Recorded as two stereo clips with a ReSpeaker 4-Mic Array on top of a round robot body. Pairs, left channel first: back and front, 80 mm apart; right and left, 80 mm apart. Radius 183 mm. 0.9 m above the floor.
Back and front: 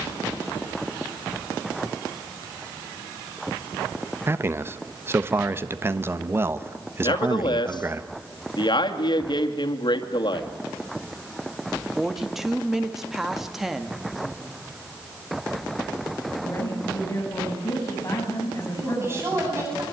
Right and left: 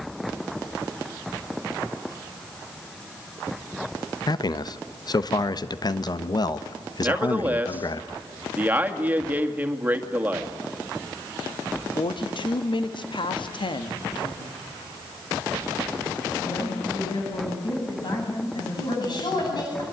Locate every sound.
4.3 s a man speaking: 60° right, 1.3 m
7.0 s a man speaking: 160° left, 2.5 m
11.9 s a woman speaking: 85° right, 2 m
16.4 s a woman speaking: 125° right, 7 m
18.8 s a woman speaking: 60° right, 10 m